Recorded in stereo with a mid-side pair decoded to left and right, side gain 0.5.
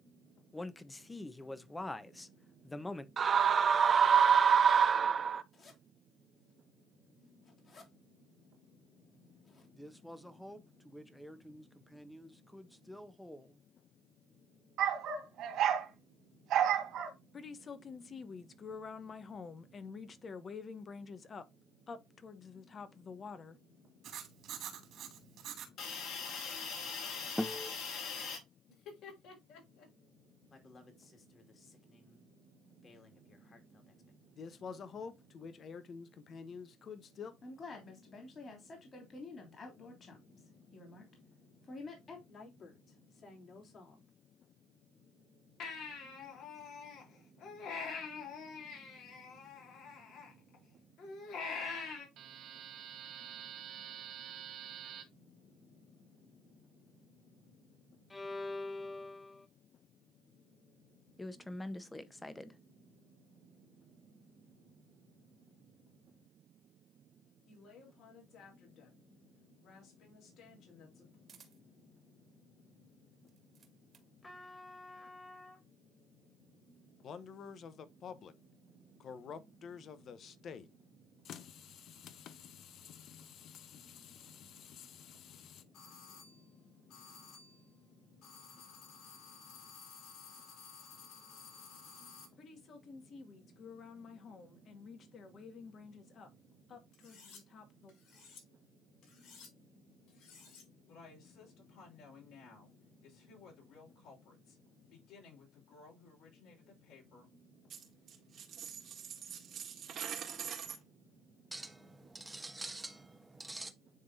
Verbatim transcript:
One could see he was wise the moment... This was a hope to which Ayrton's companions could still hold. Pretty silken seaweeds grew around my home and reached their waving branches up, up towards the top of the water. My beloved sister, the sickening failing of your heartfelt expectation. This was a hope to which Ayrton's companions could still... I'm glad Mister Benchley has such a good opinion of the outdoor chums, he remarked, for he met F- night birds sang no song. He was tremendously excited. He lay upon its afterdeck, grasping the stanchion that's a... Plunderers of the public, corrupters of the state. Pretty silken seaweeds grew around my home and reached their waving branches up, up towards the top of the... What I insist upon knowing now is who are the real culprits, beginning with the girl who originated the paper.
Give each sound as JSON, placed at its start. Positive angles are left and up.
{"t": 0.5, "sound": "a man speaking", "azimuth_deg": 15, "distance_m": 1.0}
{"t": 3.2, "sound": "a scream", "azimuth_deg": -40, "distance_m": 0.7}
{"t": 5.5, "sound": "a zipper", "azimuth_deg": 45, "distance_m": 2.5}
{"t": 9.8, "sound": "a man speaking", "azimuth_deg": 5, "distance_m": 1.0}
{"t": 14.8, "sound": "a dog barking", "azimuth_deg": -70, "distance_m": 3.0}
{"t": 17.3, "sound": "a woman speaking", "azimuth_deg": 40, "distance_m": 1.0}
{"t": 24.0, "sound": "writing", "azimuth_deg": -60, "distance_m": 3.0}
{"t": 25.8, "sound": "a hiss", "azimuth_deg": 65, "distance_m": 4.0}
{"t": 27.4, "sound": "a guitar", "azimuth_deg": 5, "distance_m": 0.6}
{"t": 28.7, "sound": "laughter", "azimuth_deg": 70, "distance_m": 5.0}
{"t": 30.5, "sound": "a man speaking", "azimuth_deg": 35, "distance_m": 2.5}
{"t": 34.4, "sound": "a man speaking", "azimuth_deg": 50, "distance_m": 0.9}
{"t": 37.4, "sound": "a woman speaking", "azimuth_deg": 40, "distance_m": 3.0}
{"t": 42.3, "sound": "a woman speaking", "azimuth_deg": 50, "distance_m": 3.0}
{"t": 45.6, "sound": "a baby crying", "azimuth_deg": 65, "distance_m": 2.5}
{"t": 52.2, "sound": "a buzzer", "azimuth_deg": -65, "distance_m": 3.0}
{"t": 58.1, "sound": "a violin", "azimuth_deg": 20, "distance_m": 0.8}
{"t": 61.2, "sound": "a woman speaking", "azimuth_deg": 15, "distance_m": 1.2}
{"t": 67.5, "sound": "a woman speaking", "azimuth_deg": 60, "distance_m": 3.5}
{"t": 71.3, "sound": "a camera shutter", "azimuth_deg": -45, "distance_m": 2.0}
{"t": 74.2, "sound": "a trumpet", "azimuth_deg": 20, "distance_m": 2.0}
{"t": 77.0, "sound": "a man speaking", "azimuth_deg": 55, "distance_m": 1.0}
{"t": 81.2, "sound": "a running tap", "azimuth_deg": 65, "distance_m": 0.7}
{"t": 85.7, "sound": "a doorbell", "azimuth_deg": 70, "distance_m": 7.0}
{"t": 92.4, "sound": "a woman speaking", "azimuth_deg": 50, "distance_m": 2.0}
{"t": 96.9, "sound": "cutlery clinking", "azimuth_deg": 65, "distance_m": 7.0}
{"t": 100.9, "sound": "a woman speaking", "azimuth_deg": 70, "distance_m": 4.5}
{"t": 107.7, "sound": "a dropped coin", "azimuth_deg": -55, "distance_m": 1.8}
{"t": 111.5, "sound": "a clink", "azimuth_deg": -10, "distance_m": 1.1}